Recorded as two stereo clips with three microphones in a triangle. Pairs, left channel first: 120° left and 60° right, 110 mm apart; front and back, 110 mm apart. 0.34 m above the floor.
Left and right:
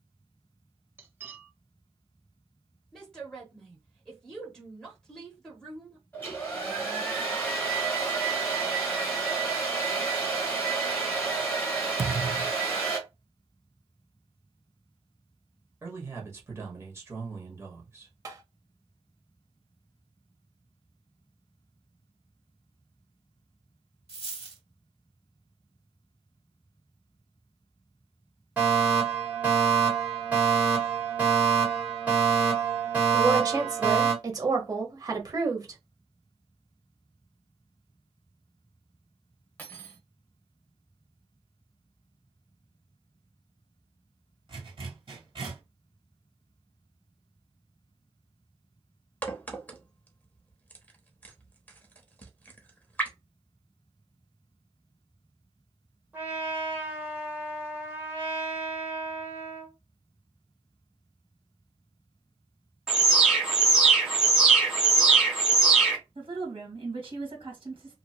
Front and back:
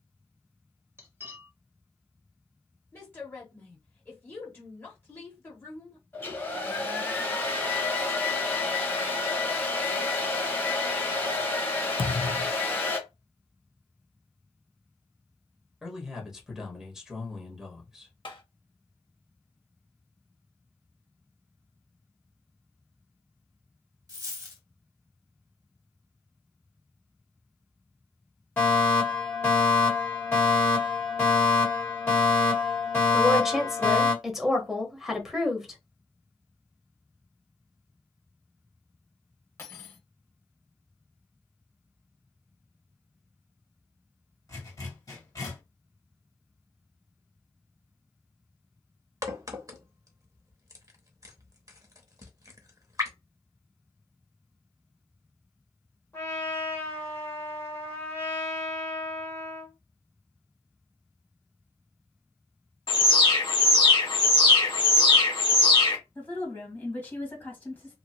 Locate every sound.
1.0 s cutlery clinking: 125° right, 0.6 m
2.9 s a woman speaking: 40° left, 0.9 m
6.1 s a hair dryer: 55° left, 1.4 m
12.0 s a thud: 30° right, 0.6 m
15.8 s a man speaking: 100° right, 1.3 m
18.2 s tapping: 15° right, 0.7 m
24.1 s a dropped coin: 130° left, 0.9 m
28.6 s a fire alarm: 15° right, 2 m
33.1 s a woman speaking: 95° right, 1.1 m
39.6 s cutlery clinking: 55° left, 0.9 m
44.5 s a zipper: 45° right, 2 m
49.2 s a crack: straight behind, 0.8 m
56.1 s a trumpet: 15° right, 1.4 m
62.9 s an alarm: 20° left, 1.4 m
66.2 s a woman speaking: 65° right, 2.0 m